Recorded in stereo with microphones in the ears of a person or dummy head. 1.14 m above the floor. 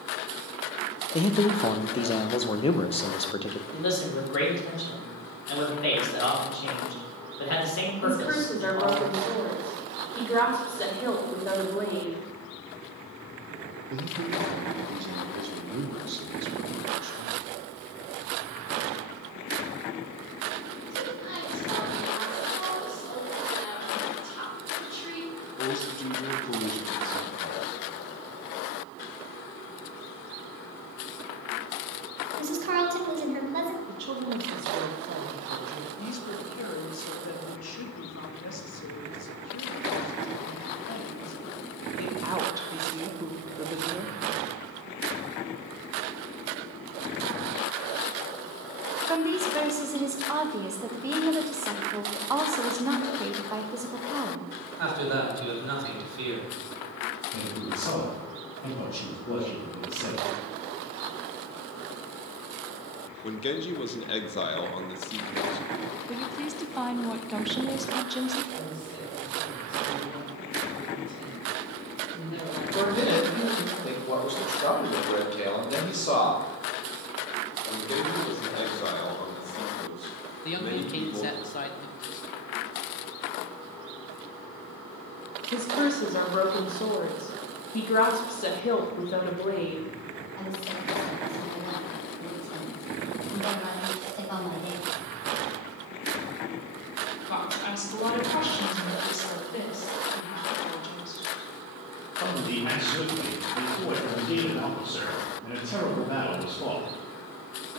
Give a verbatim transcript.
The hint that we found that these animals were numerous in this particular... He listened with great attention, and with a face that often changed, but had the same purpose. His curses are broken swords. He grasps a hilt without a blade. The hint that we found that these animals were numerous in this particular... Missus Carlton was in her pleasant... The children of this very family, these were carried so that it should be found necessary to secure get out, you see, who live here. From these verses it is obvious that the being of a disciple also is not created by physical power. After that, you have nothing to fear. And who is so? How much you worship himself? When Genji was in exile on the seacoast. Will you please define what gumption is, Jimsy? For a minute, he didn't think what was the trouble with Redtail, and then he saw. When Genji was in exile on the seacoast. The young man king sat beside him. His curses are broken swords. He grasps a hilt without a blade. Fox asked a lot of questions in a place like this. Humbly and swiftly, they fought from a demon officer, and a terrible battle was fought.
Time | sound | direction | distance
1.1 | a man speaking | 30° left (ahead or behind) | 0.6 m
3.7 | a man speaking | 80° left | 2.5 m
8.0 | a woman speaking | 15° left (ahead or behind) | 2.5 m
13.9 | a man speaking | 55° right (ahead or behind) | 0.6 m
20.9 | a woman speaking | 35° left (ahead or behind) | 3 m
25.6 | a man speaking | 35° left (ahead or behind) | 0.8 m
32.4 | a woman speaking | 45° right (ahead or behind) | 1.5 m
33.9 | a woman speaking | 75° right (ahead or behind) | 1.0 m
36.0 | a woman speaking | 80° left | 1.5 m
42.2 | a woman speaking | 15° right (ahead or behind) | 1.0 m
49.1 | a woman speaking | 10° right (ahead or behind) | 0.9 m
54.8 | a man speaking | 70° right (ahead or behind) | 2.5 m
57.3 | a man speaking | 55° left (ahead or behind) | 3.5 m
63.2 | a man speaking | 35° left (ahead or behind) | 0.6 m
66.1 | a woman speaking | centre (ahead or behind) | 0.5 m
68.5 | a woman speaking | 25° left (ahead or behind) | 3.5 m
72.7 | a man speaking | 35° left (ahead or behind) | 1.5 m
77.7 | a man speaking | 30° left (ahead or behind) | 1.6 m
80.4 | a man speaking | 45° left (ahead or behind) | 0.7 m
85.5 | a woman speaking | 45° left (ahead or behind) | 1.1 m
90.4 | a woman speaking | 20° left (ahead or behind) | 3.5 m
97.3 | a woman speaking | 60° left (ahead or behind) | 2.5 m
102.2 | a man speaking | 20° left (ahead or behind) | 1.8 m